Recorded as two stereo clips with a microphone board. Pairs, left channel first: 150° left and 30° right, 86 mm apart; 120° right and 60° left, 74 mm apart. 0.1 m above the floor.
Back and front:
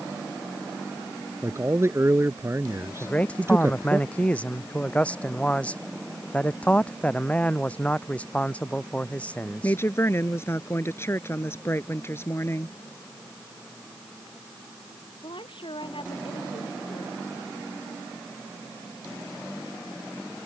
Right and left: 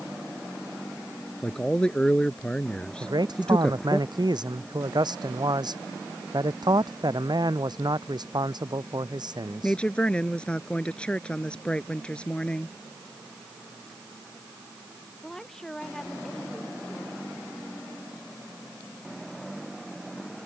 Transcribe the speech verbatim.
Like all the earlier pioneers, the great flaw of Manichaeism to Augustine was that it taught that a man was not responsible for his sins. Major Vernon was not going to church on this bright winter's morning. Well, I'm sure I haven't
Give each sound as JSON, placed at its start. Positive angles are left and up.
{"t": 1.4, "sound": "a man speaking", "azimuth_deg": -50}
{"t": 3.0, "sound": "a man speaking", "azimuth_deg": 75}
{"t": 9.6, "sound": "a woman speaking", "azimuth_deg": 175}
{"t": 15.2, "sound": "a woman speaking", "azimuth_deg": 155}